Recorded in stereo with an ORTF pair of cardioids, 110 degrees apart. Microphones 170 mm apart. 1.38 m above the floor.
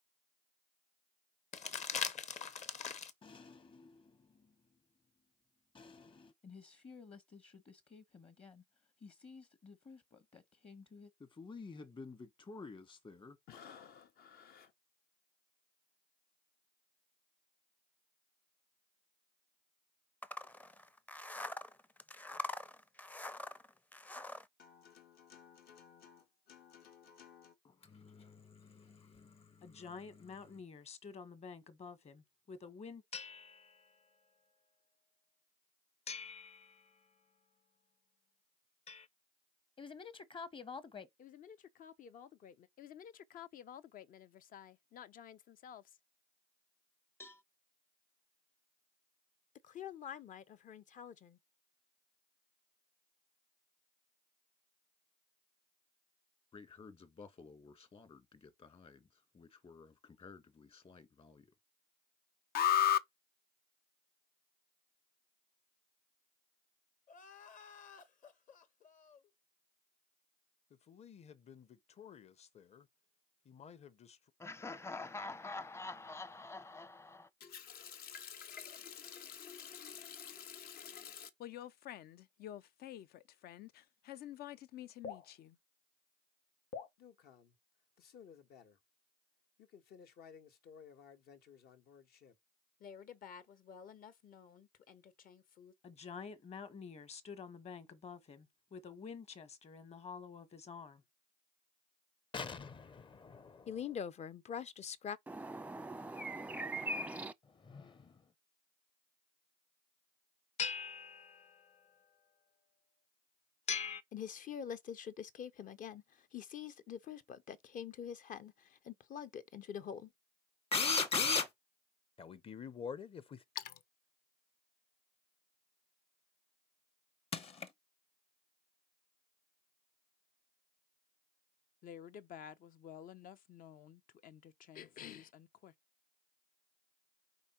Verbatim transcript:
In his fear lest it should escape him again, he seized the first book that came to it. If Lee had been victorious there... A giant mountaineer stood on the bank above him, with a wind... It was a miniature copy of all the great... It was a miniature copy of all the great men... It was a miniature copy of all the great men of Versailles, not giants themselves. The clear limelight of her intelligence. Great herds of buffalo were slaughtered to get the hides, which were of comparatively slight value. If Lee had been victorious there, he might have destroyed... Well, your friend, your favourite friend, has invited me to meet you. Do come. The sooner the better. You can finish writing the story of our adventures on board ship. Larry the Bat was well enough known to entertain food. A giant mountaineer stood on the bank above him, with a Winchester in the hollow of his arm. He leaned over and brushed a scrap... In his fear lest it should escape him again, he seized the first book that came to his hand and plugged it into the hole. Can we be rewarded if we... Larry the Bat was well enough known to entertain fools and quick.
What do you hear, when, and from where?
1.5 s crumpling: 45° left, 1.1 m
3.2 s a rattle: 30° left, 1.1 m
6.4 s a woman speaking: 35° left, 1.2 m
11.2 s a man speaking: 30° left, 1.2 m
13.5 s breathing: 65° left, 1.1 m
20.2 s a zipper: 10° left, 0.5 m
24.6 s a guitar: 65° left, 1.3 m
27.6 s a microwave: 35° left, 1.4 m
29.6 s a woman speaking: 35° left, 1.5 m
33.1 s a bell: 35° left, 0.8 m
39.8 s a woman speaking: 30° left, 1.0 m
41.2 s a woman speaking: 50° left, 0.7 m
42.8 s a woman speaking: 55° left, 0.7 m
47.2 s a cowbell: 15° left, 0.7 m
49.5 s a woman speaking: 50° left, 0.8 m
56.5 s a man speaking: 35° left, 1.6 m
62.5 s an alarm: 70° left, 0.8 m
67.1 s crying: 50° left, 1.4 m
70.7 s a man speaking: 40° left, 0.9 m
74.4 s laughter: 15° left, 0.7 m
77.4 s a running tap: 70° left, 1.1 m
81.4 s a woman speaking: 70° left, 0.7 m
85.0 s dripping: 60° left, 1.3 m
87.0 s a man speaking: 70° left, 1.5 m
92.8 s a woman speaking: 55° left, 1.4 m
95.8 s a woman speaking: 40° left, 1.4 m
102.3 s an explosion: 30° left, 0.7 m
103.7 s a woman speaking: 40° left, 0.7 m
105.3 s a bird: 10° right, 0.6 m
107.4 s a whoosh: 30° left, 0.8 m
110.6 s a bell: 40° left, 0.7 m
114.1 s a woman speaking: 55° left, 1.0 m
120.7 s a drill: 35° left, 1.5 m
122.2 s a man speaking: 35° left, 0.8 m
123.5 s a splash: 65° left, 0.6 m
127.3 s crushing: 35° left, 1.0 m
131.8 s a woman speaking: 55° left, 0.7 m
134.8 s a cough: 55° left, 0.6 m